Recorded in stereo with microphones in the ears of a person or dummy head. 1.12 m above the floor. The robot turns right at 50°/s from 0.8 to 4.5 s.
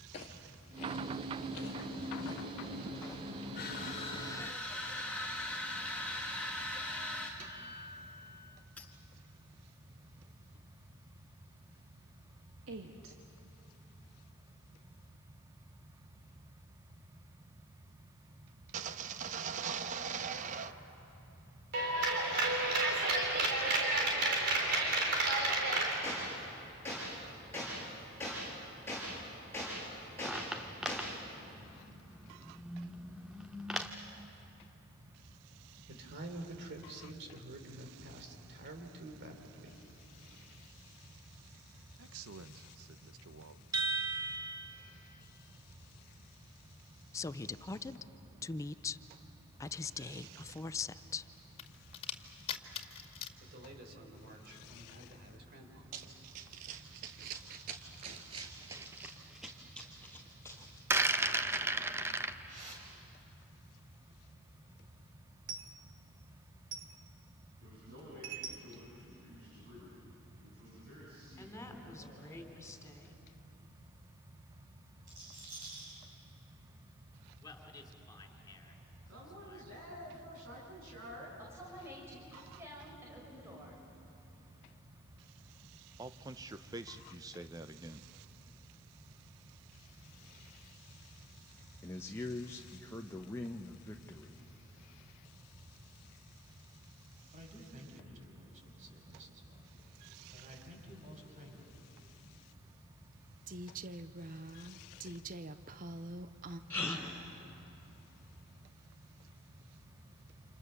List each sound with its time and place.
0.1 s footsteps: 25° left (ahead or behind), 1.2 m; by 3.8 s 20° right (ahead or behind), 3 m
3.5 s crushing: 125° left, 2 m; by 7.3 s 170° left, 2 m
7.4 s a guitar: 30° right (ahead or behind), 3 m
8.8 s a dropped coin: 10° left (ahead or behind), 2.5 m
12.7 s a woman speaking: 75° right (ahead or behind), 1.7 m
18.7 s sawing: 45° right (ahead or behind), 1.1 m
21.7 s a clap: 50° right (ahead or behind), 3.5 m
26.0 s a gunshot: 10° left (ahead or behind), 7.5 m
30.2 s a squeak: 5° right (ahead or behind), 0.8 m
35.9 s a man speaking: 65° right (ahead or behind), 4 m
42.0 s a man speaking: 70° right (ahead or behind), 1.0 m
43.7 s a chime: 20° right (ahead or behind), 3 m
47.1 s a woman speaking: 20° left (ahead or behind), 0.7 m
51.6 s a crack: 35° left (ahead or behind), 2 m
53.4 s a man speaking: 55° right (ahead or behind), 5.5 m
55.9 s running footsteps: 55° right (ahead or behind), 2 m; by 60.8 s 15° left (ahead or behind), 2.5 m
60.9 s a rattle: 10° right (ahead or behind), 1.1 m
62.4 s a whoosh: 40° right (ahead or behind), 3.5 m
65.5 s a dropped coin: 50° right (ahead or behind), 1.0 m
67.6 s a man speaking: 50° right (ahead or behind), 6.5 m
71.4 s a woman speaking: 15° left (ahead or behind), 4 m
75.1 s a rattle: 45° right (ahead or behind), 8 m
77.4 s a man speaking: 20° left (ahead or behind), 4 m
79.1 s a man speaking: 80° right, 9 m
81.4 s a woman speaking: 15° right (ahead or behind), 6 m
86.0 s a man speaking: 15° right (ahead or behind), 0.7 m
91.8 s a man speaking: 15° left (ahead or behind), 1.1 m
97.3 s a man speaking: 45° right (ahead or behind), 7 m
103.5 s a woman speaking: 35° right (ahead or behind), 0.6 m
106.7 s a gasp: 10° left (ahead or behind), 4 m